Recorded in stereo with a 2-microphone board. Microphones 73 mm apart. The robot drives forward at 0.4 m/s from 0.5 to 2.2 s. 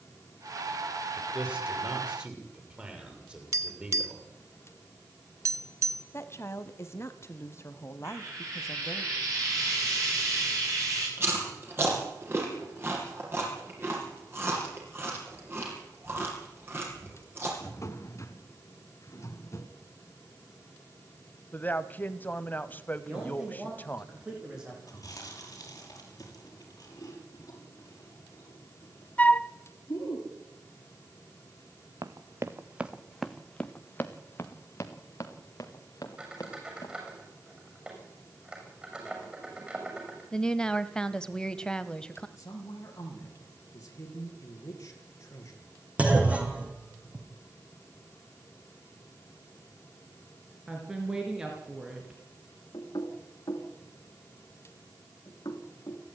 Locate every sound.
1.2 s a man speaking: 15° right (ahead or behind), 6 m
3.5 s tapping: 45° right (ahead or behind), 0.8 m
6.1 s a woman speaking: 35° left (ahead or behind), 1.3 m
8.0 s frying: 45° right (ahead or behind), 9 m
11.2 s chewing: 30° right (ahead or behind), 6.5 m
17.6 s a drawer: 40° left (ahead or behind), 1.6 m
21.5 s a man speaking: 25° left (ahead or behind), 1.2 m
23.1 s a man speaking: 10° right (ahead or behind), 10 m
24.9 s chewing: 45° left (ahead or behind), 6.5 m
29.2 s a flute: 20° left (ahead or behind), 0.6 m
32.0 s running footsteps: 50° right (ahead or behind), 1.4 m; by 36.9 s 55° left (ahead or behind), 4.5 m
36.2 s a squeak: 15° right (ahead or behind), 7 m
40.3 s a woman speaking: 10° left (ahead or behind), 1.0 m
42.4 s a woman speaking: 45° left (ahead or behind), 5 m
46.0 s a clunk: 15° right (ahead or behind), 3 m
50.7 s a woman speaking: 10° right (ahead or behind), 3 m
52.7 s knocking: 60° left (ahead or behind), 2.5 m